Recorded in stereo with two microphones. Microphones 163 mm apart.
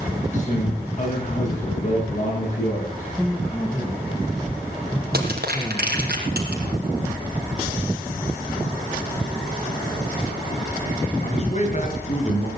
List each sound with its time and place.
0.3 s a man speaking: 50° left (ahead or behind), 9 m
3.2 s a woman speaking: 10° left (ahead or behind), 3.5 m
5.1 s crushing: 75° right (ahead or behind), 3.5 m
11.2 s a man speaking: 45° left (ahead or behind), 4 m